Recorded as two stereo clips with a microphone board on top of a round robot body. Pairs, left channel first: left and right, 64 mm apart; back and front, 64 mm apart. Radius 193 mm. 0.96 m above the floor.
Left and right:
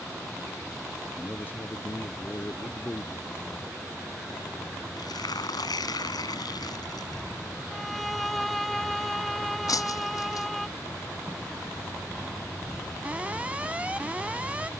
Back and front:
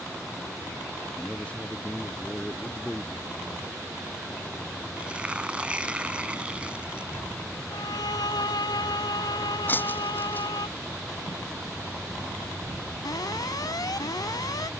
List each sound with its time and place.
1.2 s a man speaking: 120° left
5.0 s tearing paper: 75° left
7.7 s a violin: straight behind
9.7 s breaking glass: 120° left
13.1 s an alarm: 160° right